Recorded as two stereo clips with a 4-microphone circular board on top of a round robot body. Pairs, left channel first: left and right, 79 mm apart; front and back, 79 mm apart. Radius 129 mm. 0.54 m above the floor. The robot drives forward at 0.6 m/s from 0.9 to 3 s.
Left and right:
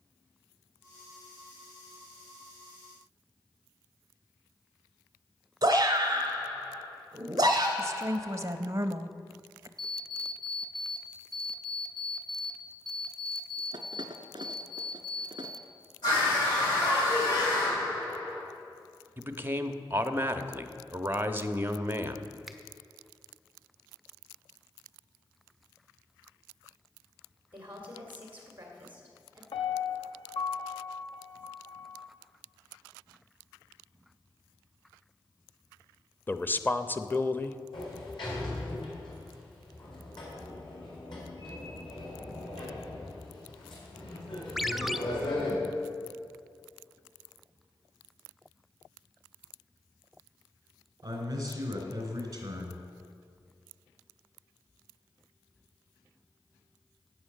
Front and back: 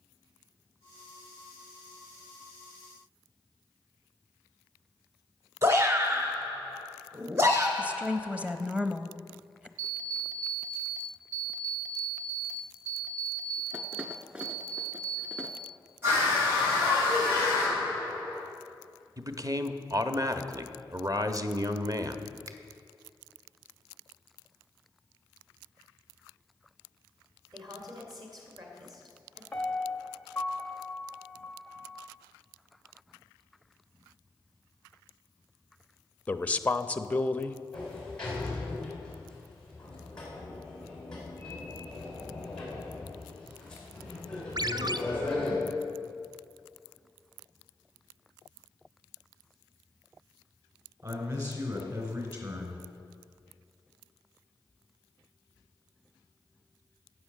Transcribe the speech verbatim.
His strength was abnormal. He became automatically a rising young man. They halted at six for breakfast. The responsibility I miss you at every turn.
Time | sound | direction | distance
5.6 | a shout | 130° right | 3 m
7.8 | a woman speaking | 115° right | 0.8 m
9.8 | an alarm clock | 110° right | 1.1 m
16.0 | a scream | 120° left | 6 m
19.2 | a man speaking | 150° right | 1.0 m
22.5 | a finger snap | 175° right | 1.2 m
27.5 | a woman speaking | 155° right | 2 m
29.5 | a piano | 85° left | 0.9 m
36.3 | a man speaking | 50° left | 0.8 m
37.7 | a sliding door | 80° left | 4 m
44.6 | a ringtone | straight behind | 0.6 m
51.0 | a man speaking | 135° right | 3.5 m